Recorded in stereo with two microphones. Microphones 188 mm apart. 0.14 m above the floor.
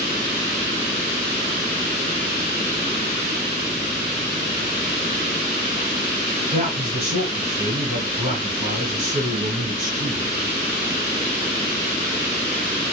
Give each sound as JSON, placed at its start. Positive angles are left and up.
{"t": 6.5, "sound": "a man speaking", "side_deg": -40, "distance_m": 1.5}